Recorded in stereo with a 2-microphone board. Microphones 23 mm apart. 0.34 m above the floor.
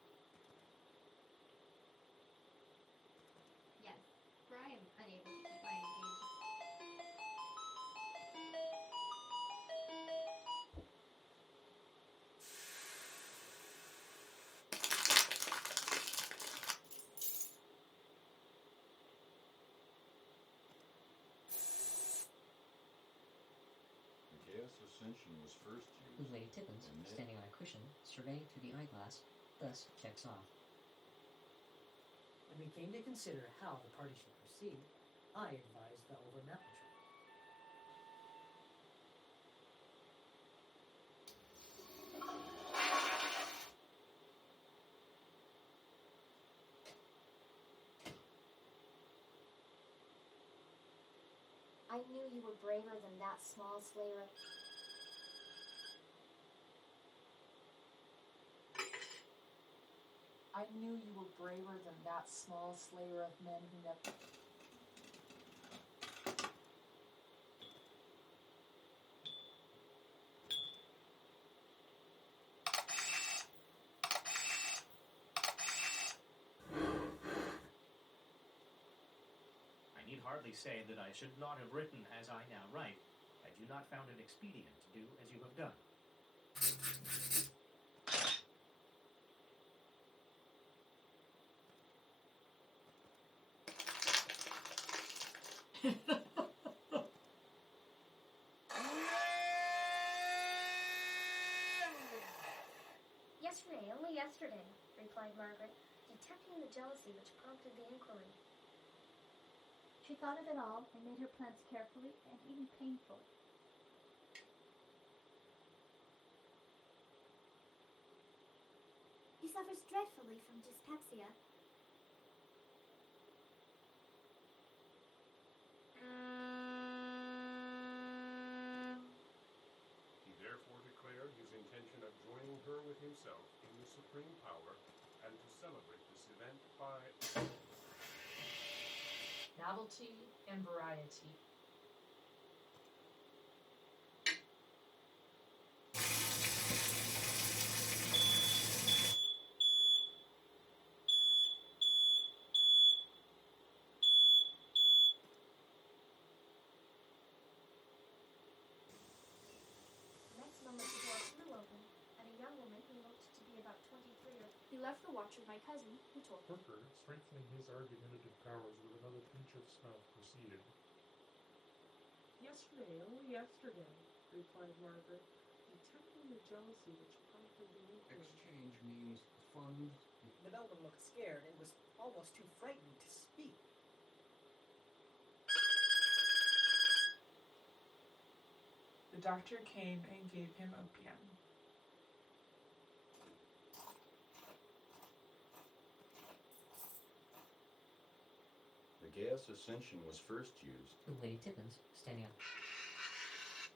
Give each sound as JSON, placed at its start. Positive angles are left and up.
{"t": 3.8, "sound": "a woman speaking", "side_deg": -35, "distance_m": 2.0}
{"t": 5.2, "sound": "a ringtone", "side_deg": -50, "distance_m": 0.8}
{"t": 10.7, "sound": "knocking", "side_deg": 5, "distance_m": 1.4}
{"t": 12.4, "sound": "frying", "side_deg": -20, "distance_m": 1.1}
{"t": 14.7, "sound": "crumpling", "side_deg": -10, "distance_m": 0.5}
{"t": 16.8, "sound": "keys jangling", "side_deg": -35, "distance_m": 0.6}
{"t": 21.5, "sound": "a hiss", "side_deg": 30, "distance_m": 0.9}
{"t": 24.3, "sound": "a man speaking", "side_deg": 25, "distance_m": 1.0}
{"t": 26.2, "sound": "a man speaking", "side_deg": -30, "distance_m": 1.3}
{"t": 32.5, "sound": "a man speaking", "side_deg": 0, "distance_m": 0.9}
{"t": 36.6, "sound": "a flute", "side_deg": -15, "distance_m": 1.5}
{"t": 41.3, "sound": "a toilet flushing", "side_deg": 45, "distance_m": 0.5}
{"t": 46.9, "sound": "a microwave", "side_deg": -10, "distance_m": 0.7}
{"t": 51.9, "sound": "a woman speaking", "side_deg": 25, "distance_m": 0.8}
{"t": 54.4, "sound": "a violin", "side_deg": -35, "distance_m": 1.3}
{"t": 58.7, "sound": "cutlery clinking", "side_deg": -35, "distance_m": 1.6}
{"t": 60.5, "sound": "a woman speaking", "side_deg": -25, "distance_m": 1.5}
{"t": 64.0, "sound": "a thud", "side_deg": 25, "distance_m": 0.5}
{"t": 67.6, "sound": "a bell", "side_deg": 30, "distance_m": 0.9}
{"t": 72.7, "sound": "a camera shutter", "side_deg": 45, "distance_m": 0.6}
{"t": 76.6, "sound": "breathing", "side_deg": 15, "distance_m": 0.8}
{"t": 80.0, "sound": "a man speaking", "side_deg": -20, "distance_m": 1.0}
{"t": 86.5, "sound": "writing", "side_deg": -10, "distance_m": 1.2}
{"t": 88.1, "sound": "a camera shutter", "side_deg": -40, "distance_m": 1.0}
{"t": 93.7, "sound": "crumpling", "side_deg": 35, "distance_m": 0.5}
{"t": 95.7, "sound": "a giggle", "side_deg": -40, "distance_m": 2.0}
{"t": 98.7, "sound": "a blender", "side_deg": -25, "distance_m": 1.1}
{"t": 103.4, "sound": "a woman speaking", "side_deg": -30, "distance_m": 1.8}
{"t": 110.0, "sound": "a woman speaking", "side_deg": -25, "distance_m": 1.3}
{"t": 114.3, "sound": "tapping", "side_deg": -45, "distance_m": 0.7}
{"t": 119.4, "sound": "a woman speaking", "side_deg": -5, "distance_m": 1.2}
{"t": 125.9, "sound": "a violin", "side_deg": 60, "distance_m": 0.5}
{"t": 130.2, "sound": "a man speaking", "side_deg": 15, "distance_m": 1.0}
{"t": 137.2, "sound": "sawing", "side_deg": -30, "distance_m": 1.0}
{"t": 139.6, "sound": "a woman speaking", "side_deg": -40, "distance_m": 1.7}
{"t": 144.3, "sound": "tapping", "side_deg": -50, "distance_m": 1.7}
{"t": 145.9, "sound": "boiling", "side_deg": 10, "distance_m": 2.0}
{"t": 148.1, "sound": "an alarm", "side_deg": -30, "distance_m": 1.6}
{"t": 158.9, "sound": "singing", "side_deg": 25, "distance_m": 0.7}
{"t": 160.3, "sound": "a woman speaking", "side_deg": -35, "distance_m": 2.0}
{"t": 164.7, "sound": "a woman speaking", "side_deg": 5, "distance_m": 1.1}
{"t": 166.5, "sound": "a man speaking", "side_deg": 20, "distance_m": 0.9}
{"t": 172.4, "sound": "a woman speaking", "side_deg": 30, "distance_m": 0.9}
{"t": 178.1, "sound": "a man speaking", "side_deg": -30, "distance_m": 1.9}
{"t": 180.4, "sound": "a man speaking", "side_deg": 5, "distance_m": 1.3}
{"t": 185.5, "sound": "a violin", "side_deg": 35, "distance_m": 0.6}
{"t": 189.1, "sound": "a woman speaking", "side_deg": -30, "distance_m": 1.8}
{"t": 193.1, "sound": "chewing", "side_deg": -35, "distance_m": 1.8}
{"t": 196.5, "sound": "keys jangling", "side_deg": 10, "distance_m": 1.4}
{"t": 199.0, "sound": "a man speaking", "side_deg": 5, "distance_m": 0.9}
{"t": 201.1, "sound": "a man speaking", "side_deg": -10, "distance_m": 1.3}
{"t": 202.4, "sound": "cutlery clinking", "side_deg": -35, "distance_m": 1.8}